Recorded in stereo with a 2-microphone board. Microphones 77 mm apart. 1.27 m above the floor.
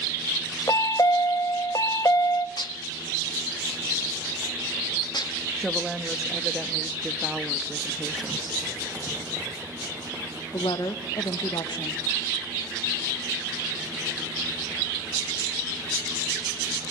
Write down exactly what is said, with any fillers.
Chauvelin was evidently devoured with impatience. The letter of introduction.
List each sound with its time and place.
0.7 s a chime: 50° left (ahead or behind), 0.9 m
2.6 s dishes clattering: 65° left (ahead or behind), 1.4 m
5.6 s a woman speaking: 5° right (ahead or behind), 1.4 m
10.5 s a woman speaking: 65° left (ahead or behind), 1.7 m